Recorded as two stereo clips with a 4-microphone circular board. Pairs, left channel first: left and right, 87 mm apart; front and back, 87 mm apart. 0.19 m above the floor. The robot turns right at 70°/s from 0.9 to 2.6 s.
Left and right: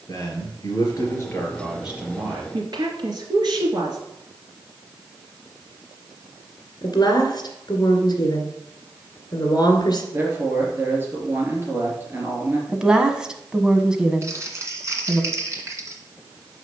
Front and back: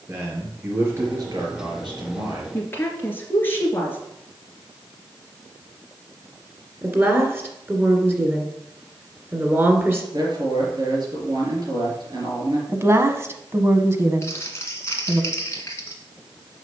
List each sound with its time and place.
0.1 s a man speaking: 120° left, 3.5 m; by 2.4 s 130° right, 3.5 m
2.5 s a woman speaking: 70° right, 2.5 m; by 4.0 s 65° right, 2.5 m
6.8 s a woman speaking: 120° left, 2 m
10.1 s a man speaking: 150° right, 3.5 m
12.7 s a woman speaking: 160° right, 1.1 m
14.2 s crumpling: 45° right, 1.8 m